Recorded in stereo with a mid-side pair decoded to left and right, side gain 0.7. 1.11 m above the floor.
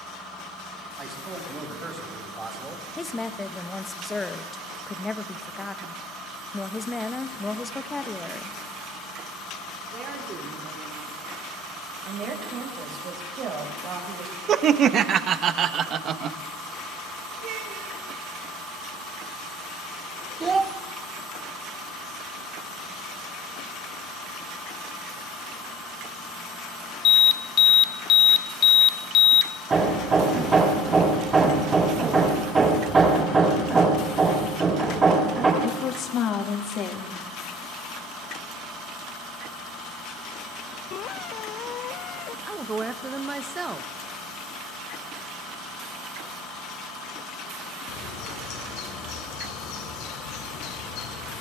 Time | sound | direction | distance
1.0 | a man speaking | 35° right | 6 m
3.0 | a woman speaking | 10° left | 1.0 m
9.9 | a woman speaking | 55° right | 7.5 m
12.1 | a woman speaking | 50° right | 5 m
14.5 | laughter | 45° right | 1.1 m
17.4 | a child speaking | 65° right | 2.5 m
20.4 | a child speaking | 25° right | 1.0 m
27.1 | an alarm | 40° left | 0.5 m
29.7 | hammering | 30° right | 5 m
35.6 | a woman speaking | 45° left | 2 m
40.9 | a squeak | 45° left | 0.5 m
42.5 | a woman speaking | 20° right | 0.7 m
47.9 | a bird | 65° left | 4 m